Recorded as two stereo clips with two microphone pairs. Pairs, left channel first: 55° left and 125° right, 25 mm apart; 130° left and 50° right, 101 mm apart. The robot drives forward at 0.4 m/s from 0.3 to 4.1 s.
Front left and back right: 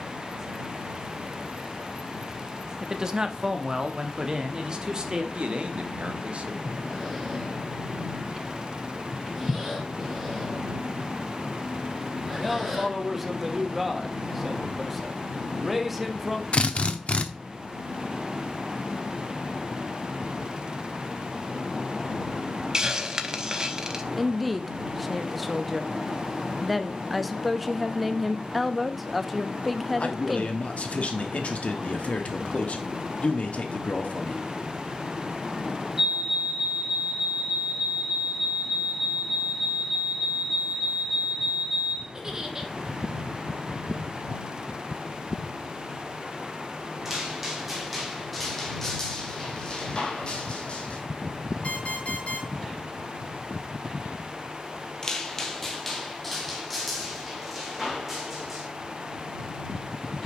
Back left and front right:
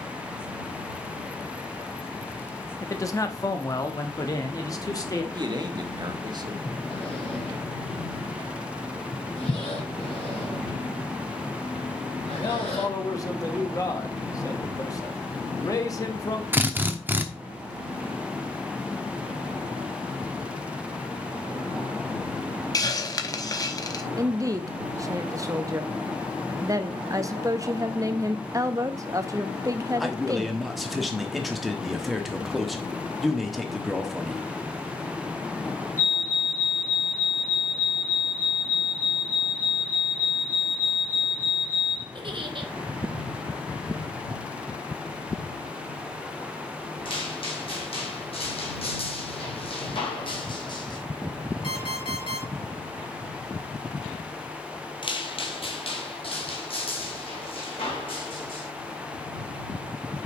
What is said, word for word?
If it does not foam well when put in, it is too stale. It ain't it careful. Now, followers of the new God, said the person, raise him from... Indeed, said the soldier. Then I suppose you have named him Albert after your pig-headed I really pig. am not sufficiently interested in the affair to oppose you. You may take the girl from me.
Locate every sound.
2.8 s a man speaking: straight behind, 0.7 m
5.3 s a man speaking: 90° right, 1.0 m
6.7 s breathing: 155° left, 2.5 m
12.3 s a man speaking: 165° left, 1.2 m
16.5 s a drill: 20° left, 0.7 m
22.7 s a hiss: 175° left, 0.7 m
24.2 s a woman speaking: 40° right, 0.6 m
30.0 s a man speaking: 40° left, 1.3 m
36.0 s a fire alarm: straight behind, 2 m
42.1 s a giggle: 60° right, 1.3 m
47.0 s footsteps: 160° left, 2.5 m; by 51.0 s 90° left, 2 m
51.6 s an alarm clock: 100° left, 3.5 m
55.0 s footsteps: 120° left, 1.2 m; by 58.7 s 155° left, 3.5 m